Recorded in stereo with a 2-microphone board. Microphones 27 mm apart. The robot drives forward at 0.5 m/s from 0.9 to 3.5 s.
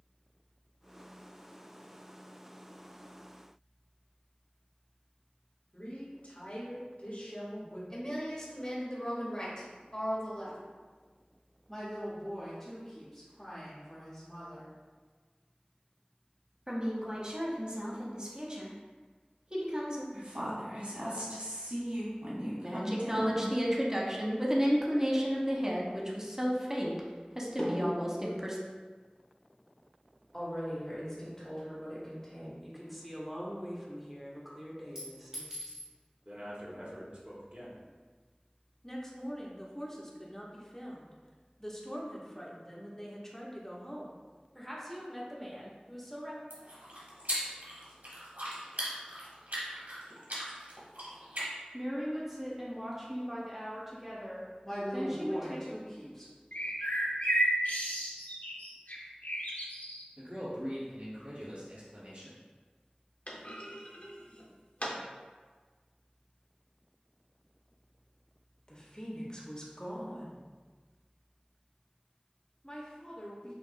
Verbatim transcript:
Three tired, disheveled women. Emilius commanded the Roman right. Borrow the letter. My little boy, too, keeps crying for his mother. From being quite sure of himself and his future, he becomes a... Your father has asked to see you when you... Madge acknowledged the introduction with an inclination of the head which was so faint as to be almost imperceptible. Already her instinct told her what it contained. You can see a long way from here of a clear day, mister. Then after an effort, he spoke again. Next morning, the horses could not be found. The storm had frightened them, and they had tried to go home. Perhaps you have met the man who is so rapid. Mary would sit and watch me by the hour together. My then she would take two keeps. The girl breathed an incredulous exclamation. The phoenix was gone. My father will be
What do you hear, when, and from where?
5.7 s a woman speaking: 65° left (ahead or behind), 1.5 m
7.9 s a woman speaking: 30° left (ahead or behind), 0.8 m
11.7 s a woman speaking: 10° left (ahead or behind), 1.0 m
16.7 s a woman speaking: 30° right (ahead or behind), 0.8 m
20.1 s a woman speaking: 55° right (ahead or behind), 1.5 m
22.6 s a woman speaking: 15° right (ahead or behind), 0.6 m
27.6 s a snare drum: 20° left (ahead or behind), 0.8 m
30.3 s a woman speaking: 10° left (ahead or behind), 1.9 m
32.6 s a woman speaking: 5° right (ahead or behind), 0.8 m
35.0 s a clink: 30° right (ahead or behind), 1.9 m
36.2 s a man speaking: 50° right (ahead or behind), 1.1 m
38.8 s a woman speaking: 15° left (ahead or behind), 0.7 m
44.5 s a woman speaking: 5° left (ahead or behind), 0.7 m
46.5 s chewing: 80° right, 1.3 m
51.7 s a woman speaking: 10° right (ahead or behind), 0.5 m
54.6 s a woman speaking: 15° left (ahead or behind), 1.2 m
56.5 s a bird: 70° left (ahead or behind), 0.6 m
60.2 s a man speaking: 50° right (ahead or behind), 1.6 m
63.3 s a clunk: 50° left (ahead or behind), 0.7 m
68.7 s a woman speaking: 30° left (ahead or behind), 0.7 m
72.6 s a woman speaking: 30° left (ahead or behind), 0.6 m